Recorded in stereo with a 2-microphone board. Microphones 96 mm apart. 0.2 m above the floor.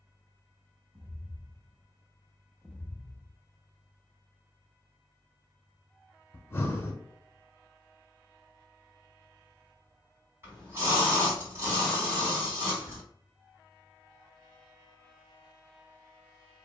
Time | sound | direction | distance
0.9 | footsteps | 80° right | 0.9 m
6.3 | breathing | 30° left (ahead or behind) | 0.6 m
10.4 | a splash | 30° right (ahead or behind) | 1.8 m